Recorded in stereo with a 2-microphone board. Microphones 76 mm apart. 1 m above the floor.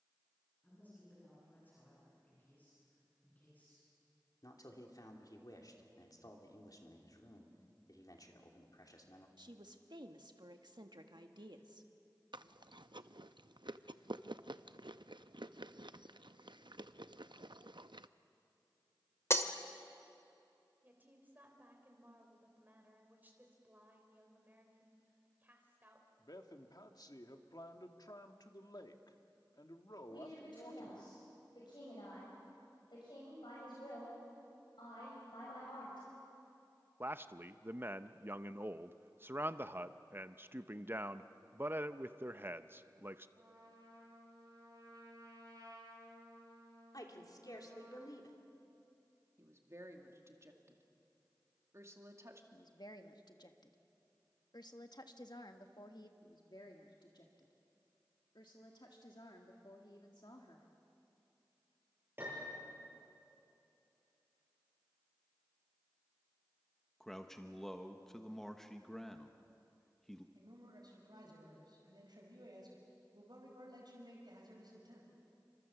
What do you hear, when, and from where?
0.6 s a woman speaking: 20° left (ahead or behind), 9.5 m
4.4 s a man speaking: 50° left (ahead or behind), 3 m
9.4 s a woman speaking: 70° right (ahead or behind), 1.7 m
12.3 s chewing: 80° right, 0.6 m
19.3 s breaking glass: 35° left (ahead or behind), 1.3 m
20.8 s a woman speaking: 20° right (ahead or behind), 3.5 m
26.2 s a man speaking: 60° left (ahead or behind), 1.6 m
30.1 s a woman speaking: 80° left, 5.5 m
37.0 s a man speaking: 30° right (ahead or behind), 0.7 m
43.4 s a trumpet: 55° right (ahead or behind), 6 m
46.9 s a woman speaking: 55° left (ahead or behind), 3 m
49.4 s a woman speaking: 40° right (ahead or behind), 2 m
52.5 s a woman speaking: 65° left (ahead or behind), 1.5 m
56.2 s a woman speaking: 70° left (ahead or behind), 1.8 m
62.2 s a piano: 30° right (ahead or behind), 9 m
67.0 s a man speaking: 5° left (ahead or behind), 1.1 m
70.3 s a man speaking: 60° right (ahead or behind), 5.5 m